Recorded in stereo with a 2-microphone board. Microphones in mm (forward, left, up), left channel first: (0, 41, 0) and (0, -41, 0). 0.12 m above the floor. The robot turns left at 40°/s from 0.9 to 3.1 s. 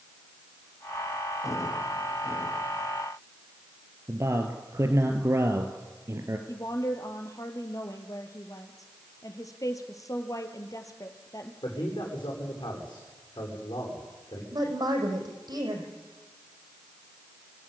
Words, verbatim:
The bug could not grow in earth. He wandered on, hardly knowing where he went, and his face was so white and desperate that... But he that was up in the palace felt it long that he... But Margaret, dear...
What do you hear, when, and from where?
4.1 s a man speaking: 35° right (ahead or behind), 2.5 m
6.5 s a woman speaking: 45° left (ahead or behind), 3 m
11.6 s a man speaking: 65° left (ahead or behind), 8.5 m
14.5 s a woman speaking: 55° right (ahead or behind), 5 m